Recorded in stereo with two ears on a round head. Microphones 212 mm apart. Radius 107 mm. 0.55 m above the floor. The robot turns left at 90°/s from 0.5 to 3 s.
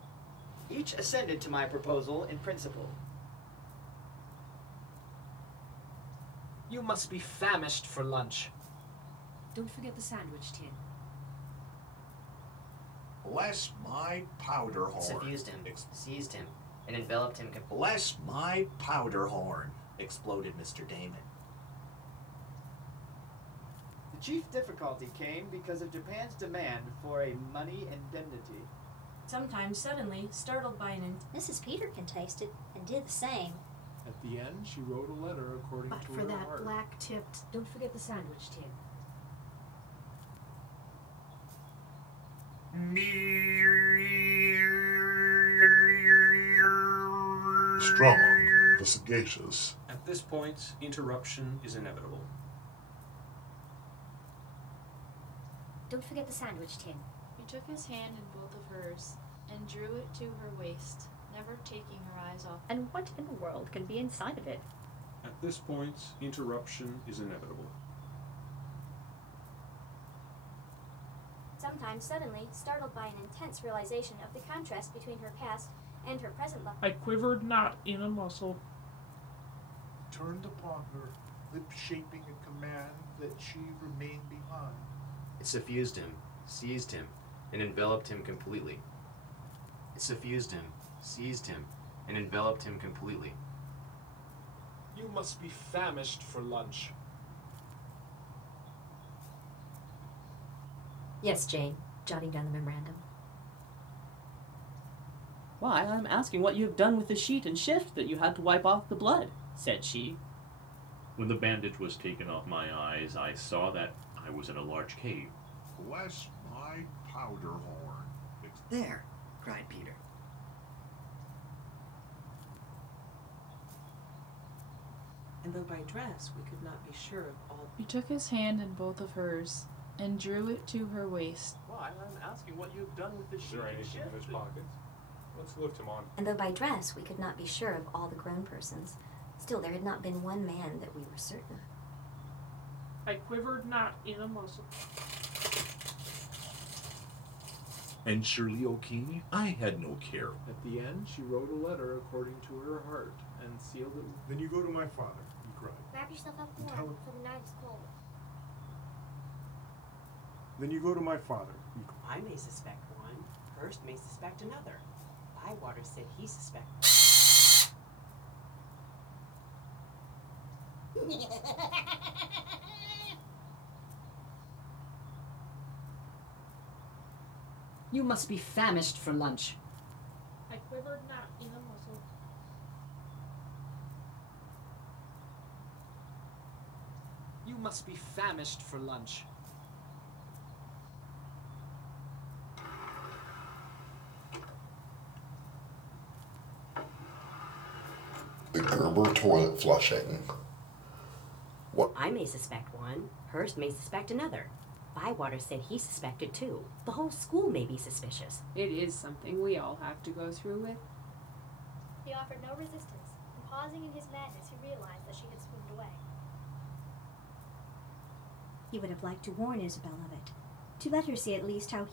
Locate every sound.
0.7 s a man speaking: 135° left, 1.4 m; by 2.9 s 70° right, 1.4 m
6.7 s a man speaking: 5° left (ahead or behind), 1.7 m
9.6 s a woman speaking: 35° right (ahead or behind), 1.2 m
13.2 s a man speaking: 20° right (ahead or behind), 3 m
14.9 s a man speaking: 10° left (ahead or behind), 2.5 m
17.7 s a man speaking: 20° left (ahead or behind), 3 m
24.1 s a man speaking: 15° right (ahead or behind), 1.4 m
29.3 s a woman speaking: 30° right (ahead or behind), 2.5 m
31.3 s a woman speaking: 30° right (ahead or behind), 1.8 m
34.0 s a man speaking: 20° right (ahead or behind), 0.9 m
35.9 s a woman speaking: 40° left (ahead or behind), 1.7 m
37.5 s a woman speaking: 30° left (ahead or behind), 2.5 m
42.7 s singing: 20° left (ahead or behind), 2 m
47.8 s a man speaking: 5° left (ahead or behind), 2.5 m
49.9 s a man speaking: centre (ahead or behind), 3.5 m
55.9 s a woman speaking: centre (ahead or behind), 3.5 m
57.4 s a woman speaking: 25° right (ahead or behind), 1.9 m
62.7 s a woman speaking: 5° right (ahead or behind), 1.0 m
65.2 s a man speaking: 30° left (ahead or behind), 0.9 m
71.6 s a woman speaking: 10° right (ahead or behind), 2.5 m
76.8 s a woman speaking: 20° left (ahead or behind), 0.6 m
80.0 s a man speaking: centre (ahead or behind), 3 m
85.4 s a man speaking: 50° left (ahead or behind), 1.2 m
90.0 s a man speaking: 10° right (ahead or behind), 4 m
94.9 s a man speaking: 35° right (ahead or behind), 1.8 m
101.2 s a woman speaking: 15° left (ahead or behind), 2 m
105.6 s a man speaking: 20° right (ahead or behind), 0.6 m
111.2 s a man speaking: 35° right (ahead or behind), 0.8 m
115.8 s a man speaking: 20° left (ahead or behind), 0.9 m
118.7 s a man speaking: 40° right (ahead or behind), 1.4 m
125.4 s a woman speaking: 25° right (ahead or behind), 3 m
127.8 s a woman speaking: 20° right (ahead or behind), 0.7 m
131.7 s a man speaking: 5° left (ahead or behind), 3.5 m
133.4 s a man speaking: 20° left (ahead or behind), 1.9 m
136.2 s a woman speaking: 15° left (ahead or behind), 1.8 m
143.1 s a woman speaking: 35° right (ahead or behind), 1.4 m
144.7 s a crack: 10° right (ahead or behind), 3 m
148.1 s a man speaking: 20° left (ahead or behind), 0.8 m
150.5 s a man speaking: 20° left (ahead or behind), 1.2 m
154.3 s a man speaking: 45° right (ahead or behind), 1.8 m
155.9 s a woman speaking: 20° right (ahead or behind), 3.5 m
160.6 s a man speaking: 10° right (ahead or behind), 0.6 m
162.0 s a woman speaking: 15° right (ahead or behind), 2 m
166.8 s a drill: 20° right (ahead or behind), 1.0 m
170.9 s laughter: 60° left (ahead or behind), 1.1 m
177.9 s a man speaking: 35° left (ahead or behind), 0.8 m
180.5 s a woman speaking: 25° left (ahead or behind), 3.5 m
187.4 s a man speaking: 45° right (ahead or behind), 0.9 m
192.6 s a sliding door: 75° left (ahead or behind), 0.9 m
198.5 s a toilet flushing: 20° right (ahead or behind), 0.7 m
201.9 s a woman speaking: 5° right (ahead or behind), 0.8 m
208.6 s a woman speaking: 20° right (ahead or behind), 0.6 m
212.1 s a woman speaking: 10° left (ahead or behind), 2.5 m
218.7 s a woman speaking: 20° left (ahead or behind), 0.8 m